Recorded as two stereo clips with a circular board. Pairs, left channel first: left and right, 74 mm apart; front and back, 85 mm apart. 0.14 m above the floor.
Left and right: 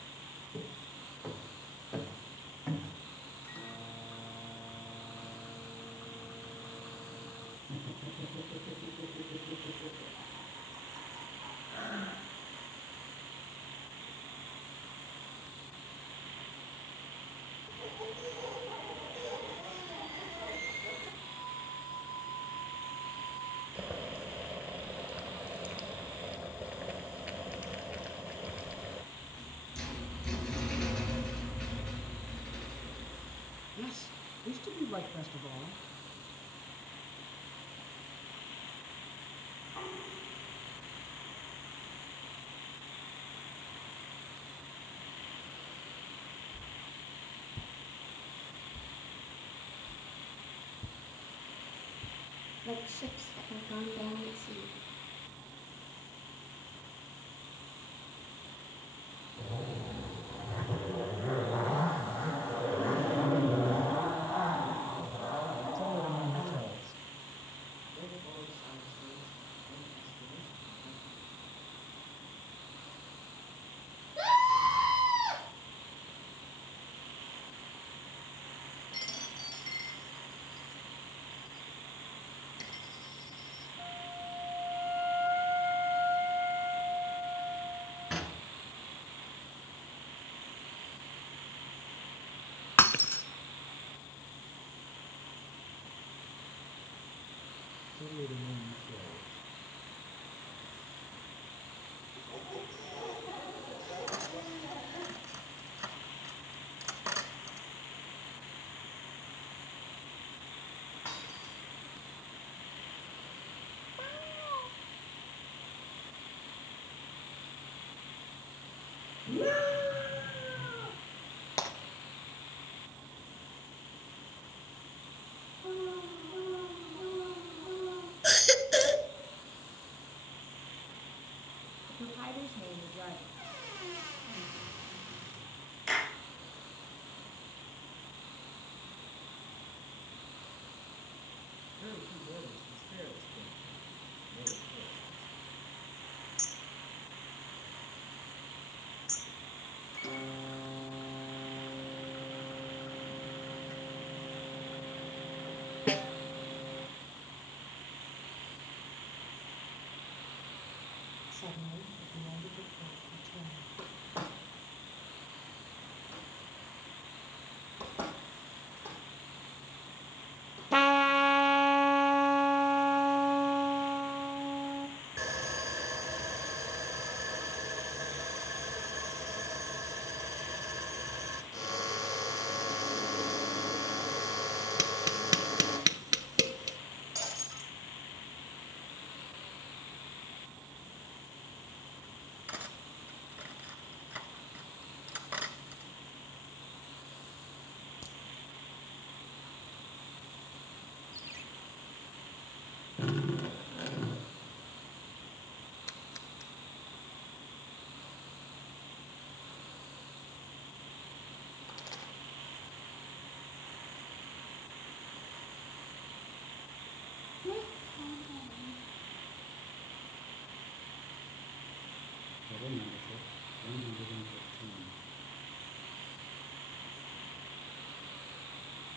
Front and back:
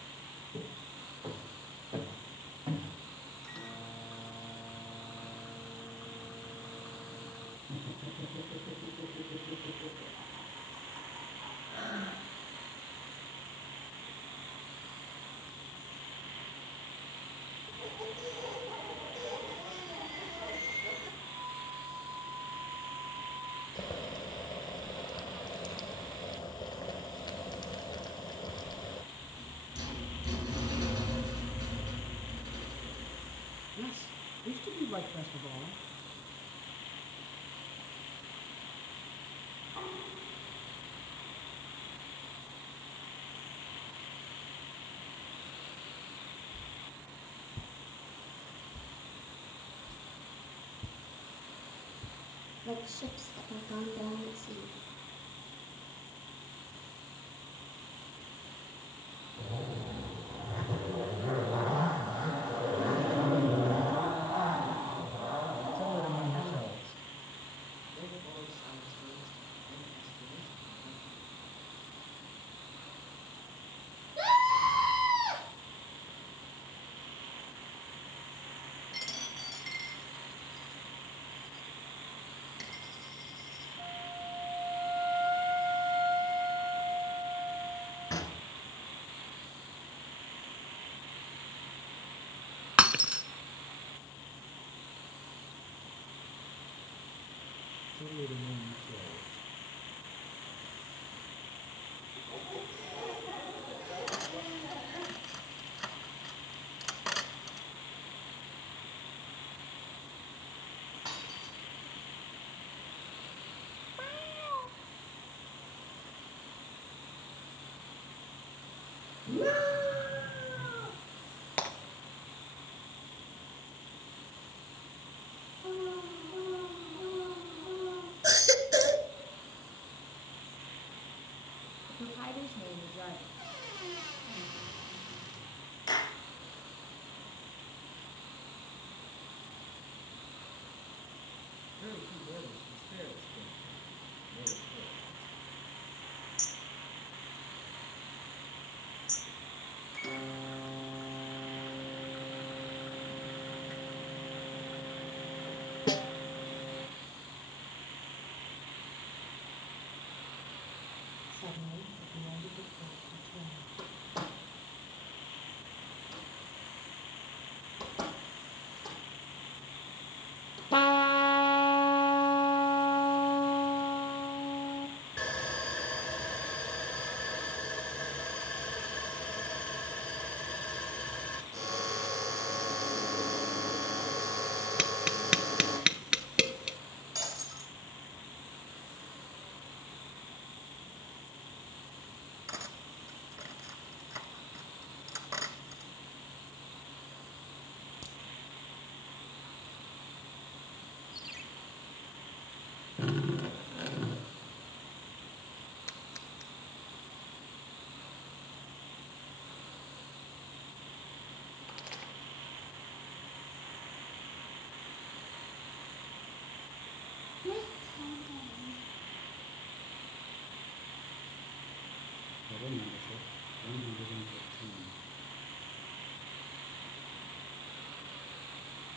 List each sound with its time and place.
0.5 s footsteps: 175° right, 5 m; by 2.9 s 170° left, 4.5 m
3.4 s a microwave: 65° left, 0.9 m
7.7 s laughter: 125° right, 6.5 m
11.7 s breathing: 145° left, 2.5 m
17.7 s a squeak: 145° right, 3.5 m
21.2 s a flute: 110° left, 1.6 m
23.8 s boiling: 20° right, 1.5 m
29.1 s a rattle: 170° left, 3 m
33.8 s a man speaking: 160° left, 1.2 m
39.7 s knocking: 145° left, 3.5 m
46.5 s a whoosh: 145° left, 1.3 m
52.6 s a woman speaking: 145° left, 3 m
59.4 s a zipper: 160° left, 5.5 m
65.8 s a man speaking: 70° right, 1.8 m
68.0 s a man speaking: 155° right, 7 m
74.2 s a scream: 165° right, 6 m
78.9 s a dropped coin: 90° left, 1.9 m
83.8 s a flute: 150° right, 1.2 m
88.1 s knocking: straight ahead, 1.5 m
92.8 s breaking glass: 115° left, 0.6 m
98.0 s a man speaking: 95° left, 2.5 m
102.2 s a squeak: 105° left, 3 m
104.1 s cutlery clinking: 95° right, 1.1 m
111.0 s breaking glass: 145° left, 6.5 m
114.0 s a cat meowing: 80° left, 0.6 m
119.3 s a scream: 150° left, 5.5 m
121.6 s breaking glass: 70° left, 1.8 m
125.6 s an alarm: 130° right, 3 m
128.2 s a baby crying: straight behind, 0.7 m
131.9 s a woman speaking: 45° right, 1.4 m
133.3 s a squeak: 150° right, 3 m
135.9 s a clap: 5° left, 1.6 m
141.8 s a man speaking: 130° right, 2.5 m
144.5 s hammering: 10° left, 0.9 m
149.9 s a microwave: 85° left, 1.8 m
155.9 s a snare drum: 20° left, 0.6 m
161.3 s a woman speaking: 175° left, 4.5 m
163.8 s a door slam: 150° right, 4 m
170.7 s a trumpet: 5° right, 0.9 m
175.2 s sawing: 70° right, 1.8 m
181.5 s a drill: 130° left, 3 m
184.8 s tapping: 100° right, 0.5 m
187.2 s breaking glass: 135° right, 4 m
192.5 s cutlery clinking: 145° right, 1.2 m
198.0 s a crack: 135° left, 0.9 m
201.1 s a ringtone: 100° right, 1.1 m
203.0 s dripping: 125° left, 1.7 m
205.9 s a splash: 50° left, 0.6 m
211.7 s a pop: 105° left, 3 m
217.4 s a child speaking: 85° left, 0.9 m
222.5 s a man speaking: 150° right, 2 m